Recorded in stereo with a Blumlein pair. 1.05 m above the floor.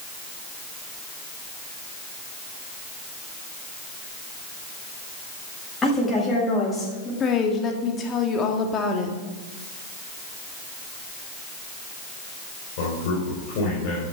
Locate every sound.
5.8 s a woman speaking: 15° left, 7 m
7.2 s a woman speaking: 25° left, 2.0 m
12.8 s a man speaking: 45° left, 4 m